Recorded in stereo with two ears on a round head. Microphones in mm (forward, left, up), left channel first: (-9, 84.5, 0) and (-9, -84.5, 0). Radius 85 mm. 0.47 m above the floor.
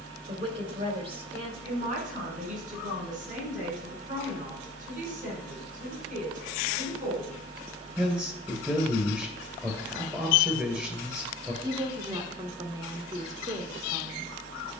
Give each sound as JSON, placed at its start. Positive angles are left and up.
{"t": 0.3, "sound": "a woman speaking", "side_deg": -30, "distance_m": 2.5}
{"t": 1.6, "sound": "a man speaking", "side_deg": -40, "distance_m": 5.0}
{"t": 8.0, "sound": "a man speaking", "side_deg": -10, "distance_m": 2.5}
{"t": 11.6, "sound": "a woman speaking", "side_deg": -20, "distance_m": 1.3}